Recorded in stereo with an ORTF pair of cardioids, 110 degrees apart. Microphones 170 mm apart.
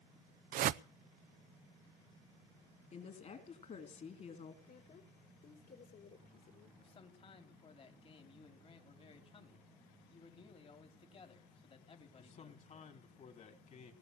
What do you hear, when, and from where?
0.5 s a whoosh: 55° right, 0.6 m
2.9 s a woman speaking: 45° left, 3.5 m
4.6 s a woman speaking: 60° left, 4 m
6.8 s a man speaking: 35° left, 2.5 m
12.2 s a man speaking: 45° left, 3.5 m